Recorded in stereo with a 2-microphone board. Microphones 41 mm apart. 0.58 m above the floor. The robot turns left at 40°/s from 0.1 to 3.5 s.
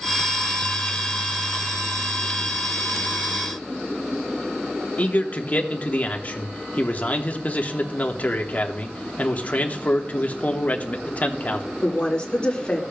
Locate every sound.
5.0 s a man speaking: 40° left (ahead or behind), 1.0 m
11.8 s a woman speaking: 30° left (ahead or behind), 1.6 m